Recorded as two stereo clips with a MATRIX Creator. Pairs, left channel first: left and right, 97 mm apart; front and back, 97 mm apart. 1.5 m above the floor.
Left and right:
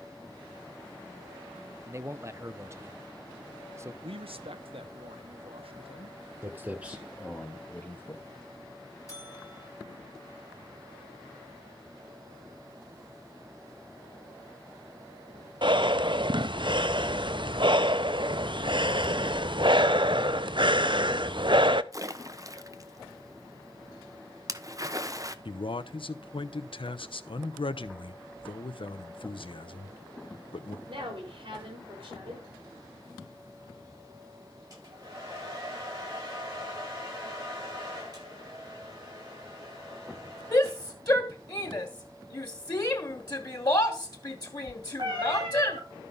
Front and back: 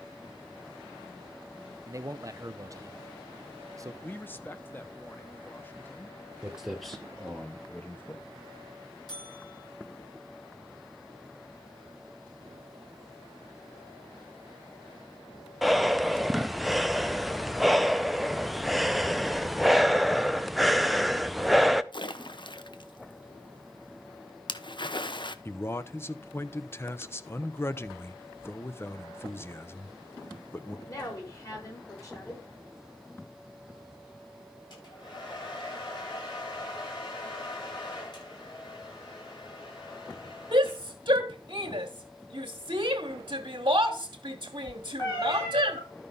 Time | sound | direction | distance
1.9 | a man speaking | 140° right | 0.5 m
4.0 | a man speaking | 70° right | 0.9 m
6.4 | footsteps | 105° right | 1.6 m
9.1 | a buzzer | 40° left | 3 m
15.6 | breathing | 90° right | 0.5 m
21.9 | a splash | 35° right | 0.8 m
25.4 | a man speaking | 65° left | 0.8 m
30.9 | a woman speaking | 55° right | 5 m
34.7 | a hair dryer | 45° right | 8 m
40.5 | a shout | 140° left | 1.5 m
45.0 | a cat meowing | 50° right | 4.5 m